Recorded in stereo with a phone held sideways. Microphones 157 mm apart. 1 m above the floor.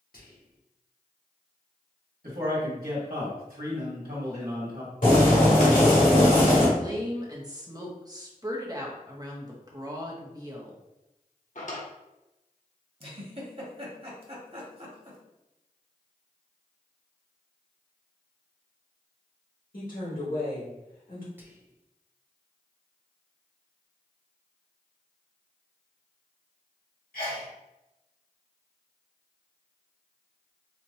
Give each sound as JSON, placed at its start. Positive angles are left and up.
{"t": 0.1, "sound": "whispering", "side_deg": 80, "distance_m": 1.4}
{"t": 2.2, "sound": "a man speaking", "side_deg": -75, "distance_m": 1.3}
{"t": 5.0, "sound": "boiling", "side_deg": 60, "distance_m": 1.5}
{"t": 6.8, "sound": "a woman speaking", "side_deg": -25, "distance_m": 0.8}
{"t": 11.6, "sound": "a drawer", "side_deg": 60, "distance_m": 0.9}
{"t": 13.0, "sound": "a giggle", "side_deg": -40, "distance_m": 0.8}
{"t": 19.7, "sound": "a woman speaking", "side_deg": 70, "distance_m": 1.8}
{"t": 21.4, "sound": "whispering", "side_deg": -15, "distance_m": 0.6}
{"t": 27.1, "sound": "a sneeze", "side_deg": 75, "distance_m": 1.6}